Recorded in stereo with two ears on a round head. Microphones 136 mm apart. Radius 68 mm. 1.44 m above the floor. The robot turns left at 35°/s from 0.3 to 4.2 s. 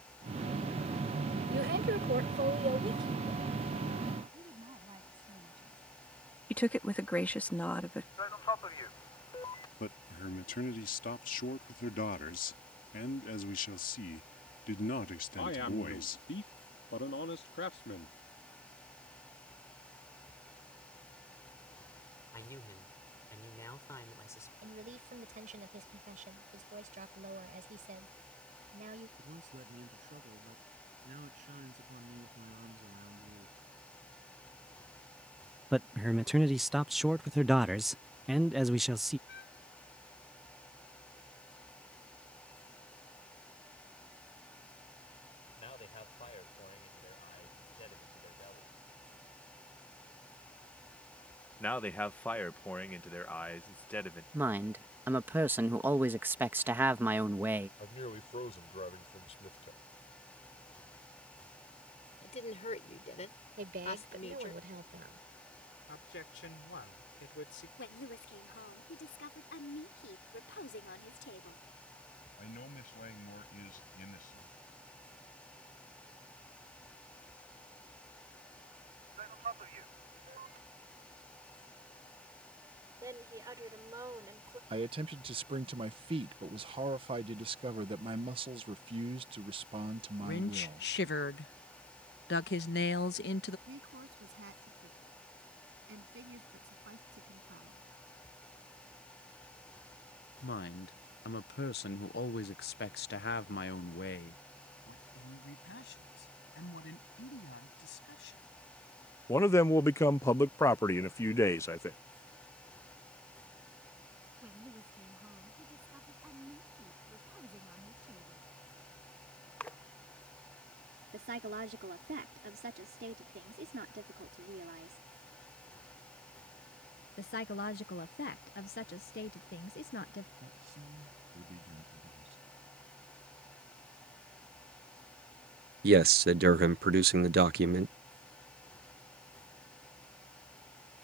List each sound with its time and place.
1.5 s a woman speaking: 95° right; by 3.4 s 160° right
4.3 s a woman speaking: 30° right (ahead or behind)
6.5 s a woman speaking: 10° left (ahead or behind)
8.2 s a man speaking: 25° left (ahead or behind)
9.8 s a man speaking: 60° left (ahead or behind)
15.4 s a man speaking: 75° left (ahead or behind)
22.3 s a man speaking: 20° left (ahead or behind)
24.6 s a woman speaking: 55° right (ahead or behind)
29.2 s a man speaking: 50° right (ahead or behind)
35.7 s a man speaking: centre (ahead or behind)
39.3 s a trumpet: 70° left (ahead or behind)
45.6 s a man speaking: 40° left (ahead or behind)
51.6 s a man speaking: 10° left (ahead or behind)
54.3 s a woman speaking: 15° right (ahead or behind)
57.8 s a man speaking: 40° left (ahead or behind)
62.2 s a woman speaking: 45° left (ahead or behind)
63.6 s a woman speaking: 65° right (ahead or behind)
65.9 s a man speaking: 85° left
67.8 s a woman speaking: 80° left
72.4 s a man speaking: 60° left (ahead or behind)
79.2 s a man speaking: 50° right (ahead or behind)
83.0 s a woman speaking: 25° right (ahead or behind)
84.7 s a man speaking: 35° right (ahead or behind)
90.2 s a woman speaking: 80° left
93.7 s a woman speaking: 80° right
100.4 s a woman speaking: 75° left (ahead or behind)
104.9 s a man speaking: 85° left
109.3 s a man speaking: 20° left (ahead or behind)
114.4 s a woman speaking: 10° right (ahead or behind)
119.6 s a splash: 10° left (ahead or behind)
121.1 s a woman speaking: 75° right (ahead or behind)
127.2 s a woman speaking: 65° left (ahead or behind)
130.4 s a man speaking: 45° right (ahead or behind)
135.8 s a man speaking: 70° right (ahead or behind)